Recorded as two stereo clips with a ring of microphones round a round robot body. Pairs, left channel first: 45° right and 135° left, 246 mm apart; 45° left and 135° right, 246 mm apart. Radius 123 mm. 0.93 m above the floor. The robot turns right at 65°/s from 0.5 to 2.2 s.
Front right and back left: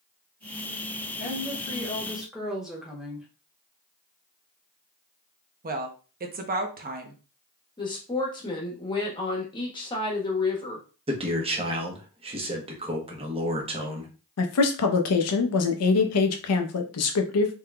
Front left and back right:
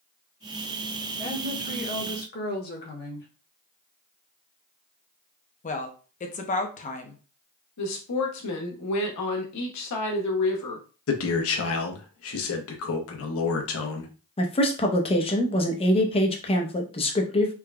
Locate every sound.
1.2 s a woman speaking: 15° right, 1.0 m; by 3.3 s 50° left, 1.0 m
5.6 s a woman speaking: 95° left, 0.7 m
7.8 s a woman speaking: 25° left, 1.1 m
11.1 s a man speaking: 70° left, 0.9 m
14.4 s a woman speaking: 25° right, 0.7 m